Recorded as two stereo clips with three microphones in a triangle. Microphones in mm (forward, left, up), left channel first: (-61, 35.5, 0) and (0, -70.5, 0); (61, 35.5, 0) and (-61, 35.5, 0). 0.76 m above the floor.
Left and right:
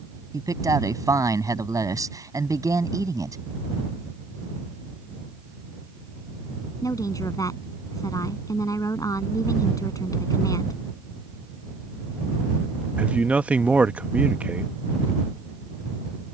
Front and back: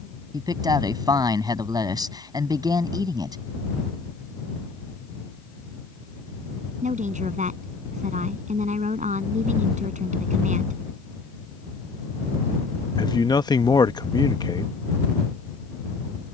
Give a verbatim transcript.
He picked out a fine head of lettuce and began eating it. "No danger of that," said I, and then I rode on, leaving him to return to the command. "Have you nothing more to communicate?"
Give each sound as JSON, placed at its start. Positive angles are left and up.
{"t": 0.3, "sound": "a man speaking", "azimuth_deg": -120}
{"t": 6.8, "sound": "a woman speaking", "azimuth_deg": 180}
{"t": 13.0, "sound": "a man speaking", "azimuth_deg": 10}